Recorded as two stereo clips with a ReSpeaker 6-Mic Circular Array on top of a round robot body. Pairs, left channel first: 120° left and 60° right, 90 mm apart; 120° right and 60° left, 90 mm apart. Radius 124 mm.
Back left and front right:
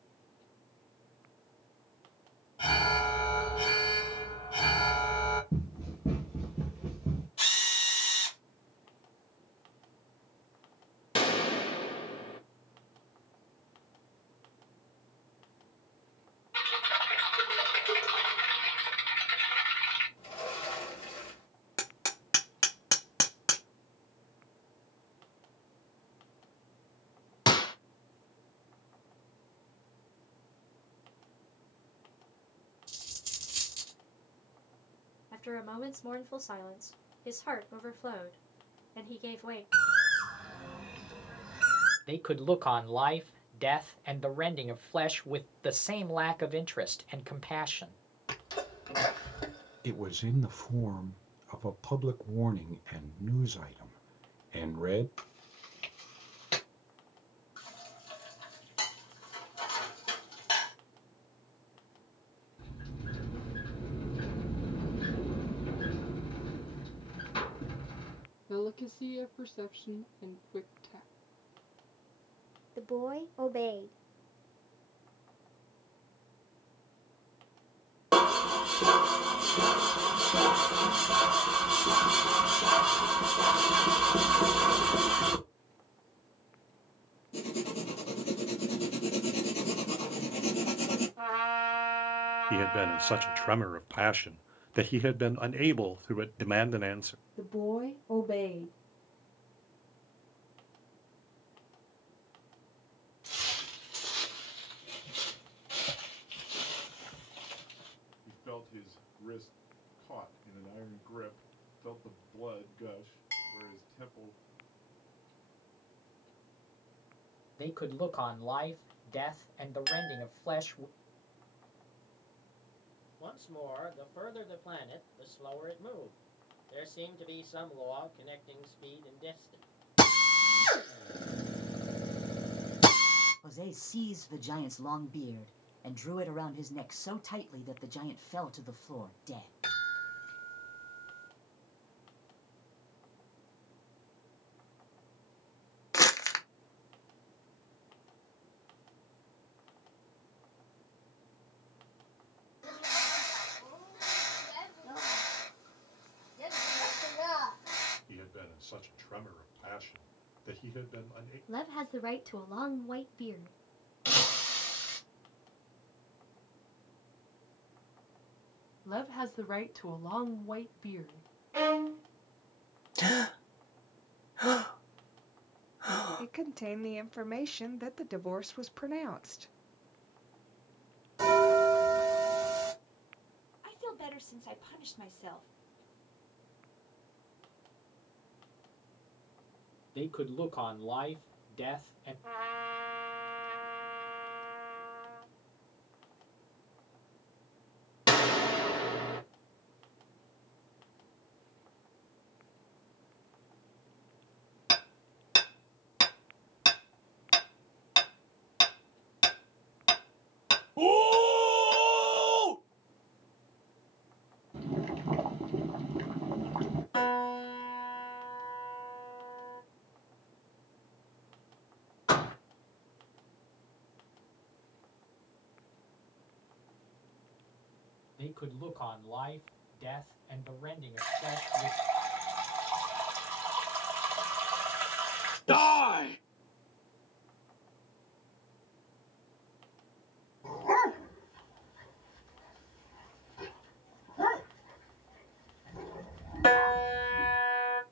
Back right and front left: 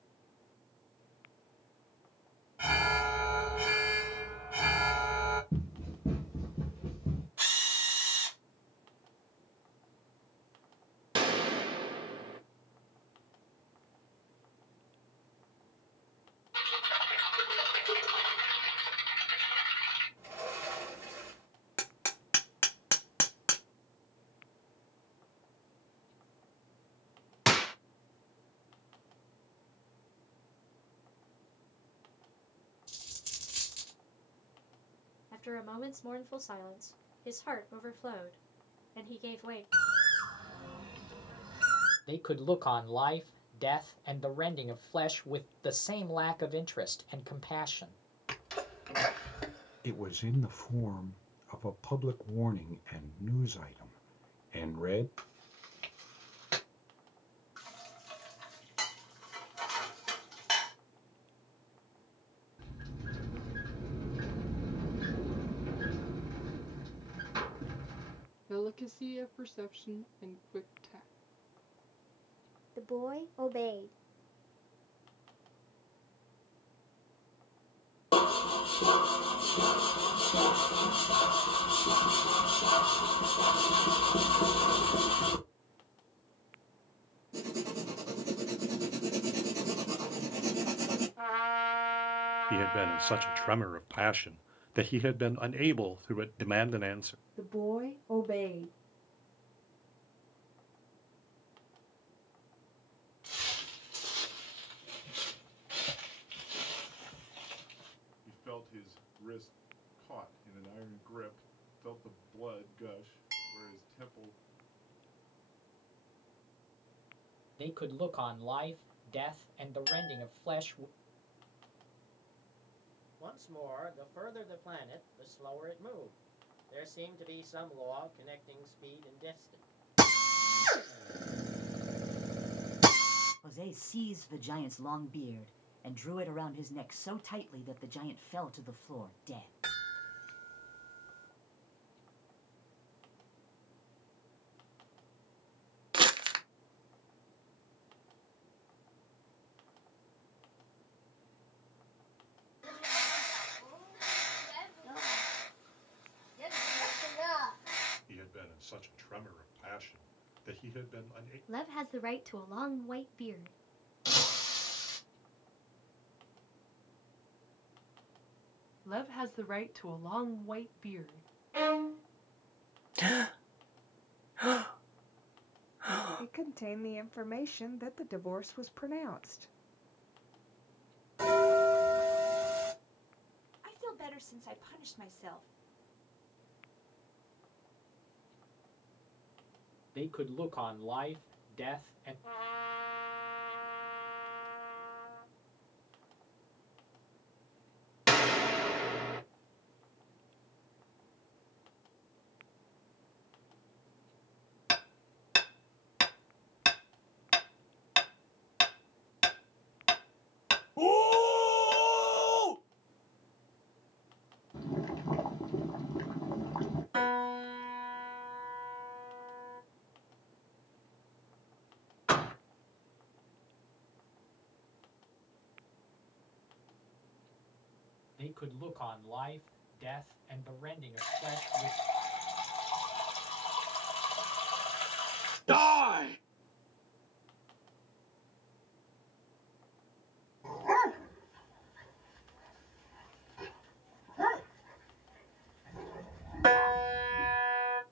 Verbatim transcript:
After a moment's mournful silence, his heart overflowed, and he gave way. They could look on life, death, and the rending of flesh with the same lack of interest and compassion. It was in the form of a public warning and news item, and read, delicacy of perception and quick tact. The boy obeyed. He had been in such a tremor of passion that he had been unable to demand an answer. The boy obeyed. He felt his wrist caught in an iron grip, felt the blood gush where his temple. They could look on life, death, and the rending of flesh. Once more, the further the planet, the slower it moved. There seemed to be some law connecting speed and distance. Jose seized the giant's long beard and drew it around his neck so tightly that the giant fell to the floor, dead. He had been in such a tremor of passion that he had been unable. Lev has the right to a long white beard. Lev has the right to a long white beard. It contained the information that the divorce was pronounced. I feel better since I punished myself. They could look on life, death, and... They could look on life, death, and the rending of flesh with... Die!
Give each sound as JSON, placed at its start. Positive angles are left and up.
{"t": 2.6, "sound": "an alarm", "azimuth_deg": 130, "distance_m": 1.9}
{"t": 5.5, "sound": "running footsteps", "azimuth_deg": 165, "distance_m": 1.1}
{"t": 7.4, "sound": "a drill", "azimuth_deg": 130, "distance_m": 1.7}
{"t": 11.2, "sound": "a gunshot", "azimuth_deg": 95, "distance_m": 1.0}
{"t": 16.5, "sound": "typing on a keyboard", "azimuth_deg": -175, "distance_m": 1.1}
{"t": 20.2, "sound": "a sliding door", "azimuth_deg": 125, "distance_m": 1.7}
{"t": 21.8, "sound": "hammering", "azimuth_deg": 175, "distance_m": 0.5}
{"t": 27.5, "sound": "a gunshot", "azimuth_deg": 155, "distance_m": 0.7}
{"t": 32.9, "sound": "a dropped coin", "azimuth_deg": -25, "distance_m": 0.7}
{"t": 35.3, "sound": "a woman speaking", "azimuth_deg": 180, "distance_m": 1.4}
{"t": 39.7, "sound": "a bird", "azimuth_deg": 20, "distance_m": 0.9}
{"t": 42.1, "sound": "a man speaking", "azimuth_deg": -135, "distance_m": 0.9}
{"t": 48.3, "sound": "a sneeze", "azimuth_deg": 160, "distance_m": 2.0}
{"t": 49.8, "sound": "a man speaking", "azimuth_deg": -75, "distance_m": 0.7}
{"t": 55.2, "sound": "chewing", "azimuth_deg": 125, "distance_m": 1.2}
{"t": 57.6, "sound": "dishes clattering", "azimuth_deg": 150, "distance_m": 1.3}
{"t": 62.6, "sound": "a sliding door", "azimuth_deg": 105, "distance_m": 2.0}
{"t": 68.5, "sound": "a woman speaking", "azimuth_deg": 145, "distance_m": 1.4}
{"t": 72.8, "sound": "a woman speaking", "azimuth_deg": 0, "distance_m": 0.6}
{"t": 78.1, "sound": "dishes clattering", "azimuth_deg": -140, "distance_m": 0.8}
{"t": 87.3, "sound": "writing", "azimuth_deg": 115, "distance_m": 0.9}
{"t": 91.2, "sound": "a trumpet", "azimuth_deg": -10, "distance_m": 0.8}
{"t": 92.5, "sound": "a man speaking", "azimuth_deg": 0, "distance_m": 0.6}
{"t": 97.4, "sound": "a woman speaking", "azimuth_deg": 125, "distance_m": 1.5}
{"t": 103.2, "sound": "footsteps", "azimuth_deg": -15, "distance_m": 1.0}
{"t": 108.2, "sound": "a man speaking", "azimuth_deg": 150, "distance_m": 1.7}
{"t": 113.3, "sound": "a bell", "azimuth_deg": 80, "distance_m": 0.9}
{"t": 117.6, "sound": "a man speaking", "azimuth_deg": 70, "distance_m": 0.9}
{"t": 119.9, "sound": "a clink", "azimuth_deg": -145, "distance_m": 0.8}
{"t": 123.2, "sound": "a man speaking", "azimuth_deg": 105, "distance_m": 1.4}
{"t": 130.0, "sound": "a drill", "azimuth_deg": 105, "distance_m": 1.8}
{"t": 133.4, "sound": "a man speaking", "azimuth_deg": 175, "distance_m": 1.1}
{"t": 139.6, "sound": "a chime", "azimuth_deg": 110, "distance_m": 1.9}
{"t": 145.9, "sound": "crumpling", "azimuth_deg": 75, "distance_m": 0.6}
{"t": 152.6, "sound": "a bird", "azimuth_deg": 165, "distance_m": 1.4}
{"t": 158.1, "sound": "a man speaking", "azimuth_deg": 150, "distance_m": 2.0}
{"t": 161.5, "sound": "a woman speaking", "azimuth_deg": 160, "distance_m": 1.4}
{"t": 164.1, "sound": "breaking glass", "azimuth_deg": -170, "distance_m": 1.4}
{"t": 168.8, "sound": "a woman speaking", "azimuth_deg": 160, "distance_m": 1.4}
{"t": 171.5, "sound": "a violin", "azimuth_deg": 0, "distance_m": 0.6}
{"t": 172.9, "sound": "a gasp", "azimuth_deg": 125, "distance_m": 1.0}
{"t": 176.2, "sound": "a woman speaking", "azimuth_deg": -140, "distance_m": 0.7}
{"t": 181.2, "sound": "a bell", "azimuth_deg": -5, "distance_m": 0.7}
{"t": 183.6, "sound": "a woman speaking", "azimuth_deg": 115, "distance_m": 1.8}
{"t": 189.9, "sound": "a man speaking", "azimuth_deg": 135, "distance_m": 1.5}
{"t": 192.2, "sound": "a trumpet", "azimuth_deg": -130, "distance_m": 0.7}
{"t": 198.1, "sound": "a gunshot", "azimuth_deg": 155, "distance_m": 1.9}
{"t": 204.7, "sound": "hammering", "azimuth_deg": 160, "distance_m": 1.8}
{"t": 210.8, "sound": "a scream", "azimuth_deg": -75, "distance_m": 0.7}
{"t": 214.5, "sound": "boiling", "azimuth_deg": -70, "distance_m": 0.7}
{"t": 216.9, "sound": "a piano", "azimuth_deg": 95, "distance_m": 1.5}
{"t": 222.1, "sound": "a door slam", "azimuth_deg": 165, "distance_m": 2.0}
{"t": 228.2, "sound": "a man speaking", "azimuth_deg": 155, "distance_m": 2.5}
{"t": 231.0, "sound": "a running tap", "azimuth_deg": -125, "distance_m": 1.0}
{"t": 235.5, "sound": "a shout", "azimuth_deg": 95, "distance_m": 0.6}
{"t": 240.4, "sound": "a dog barking", "azimuth_deg": 155, "distance_m": 2.5}
{"t": 246.4, "sound": "a piano", "azimuth_deg": 110, "distance_m": 1.2}